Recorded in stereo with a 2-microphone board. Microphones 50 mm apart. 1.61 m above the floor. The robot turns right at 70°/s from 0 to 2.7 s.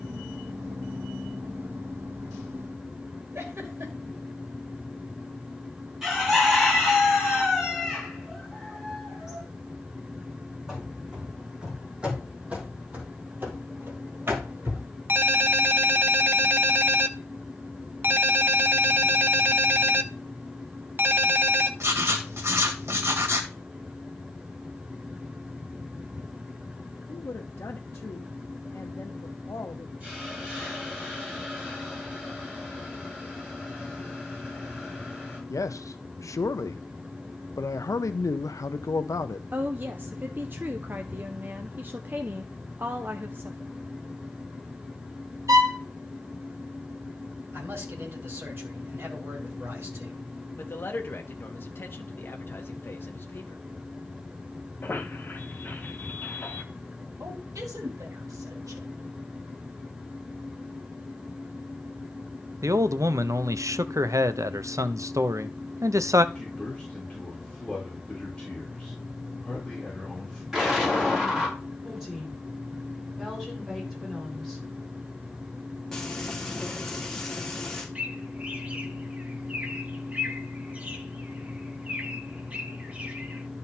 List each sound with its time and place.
3.4 s a giggle: 55° right (ahead or behind), 2.0 m
6.0 s a bird: 5° right (ahead or behind), 3 m
10.7 s running footsteps: 10° right (ahead or behind), 5.5 m; by 14.9 s 45° right (ahead or behind), 2.5 m
15.1 s a ringtone: 40° right (ahead or behind), 0.7 m
21.8 s writing: 55° right (ahead or behind), 1.7 m
27.1 s a woman speaking: 55° left (ahead or behind), 0.7 m
30.0 s a hiss: 20° right (ahead or behind), 6 m
35.5 s a man speaking: 75° left (ahead or behind), 0.6 m
39.5 s a woman speaking: 35° right (ahead or behind), 0.6 m
45.5 s a violin: 70° right (ahead or behind), 1.2 m
47.5 s a man speaking: 45° right (ahead or behind), 3 m
50.6 s a man speaking: 45° left (ahead or behind), 1.2 m
54.8 s a squeak: 40° left (ahead or behind), 2 m
57.2 s a woman speaking: 85° right, 2 m
62.6 s a man speaking: 75° right (ahead or behind), 0.6 m
66.3 s a man speaking: 5° left (ahead or behind), 4 m
70.5 s an explosion: 10° right (ahead or behind), 5 m
71.8 s a woman speaking: 5° right (ahead or behind), 8 m
75.9 s frying: 10° left (ahead or behind), 3 m
78.0 s a bird: 25° right (ahead or behind), 1.1 m